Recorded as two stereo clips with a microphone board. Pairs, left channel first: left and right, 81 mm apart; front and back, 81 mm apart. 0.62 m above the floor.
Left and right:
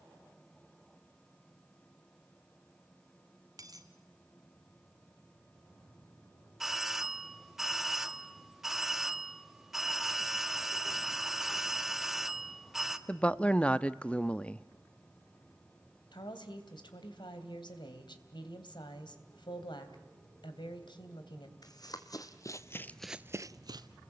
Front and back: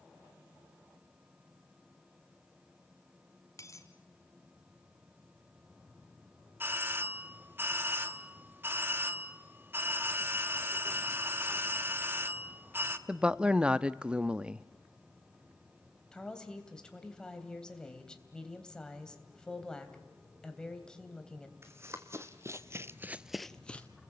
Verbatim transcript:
The butler nodded gloomily. Charles Heath was twenty-five years of age, medium size, full black, a very keen-looking...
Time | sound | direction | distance
3.6 | a dropped coin | 50° right | 1.9 m
6.6 | a doorbell | 170° right | 1.1 m
13.1 | a woman speaking | 130° left | 0.5 m
16.1 | a woman speaking | 80° left | 3 m
21.6 | running footsteps | 125° left | 2.5 m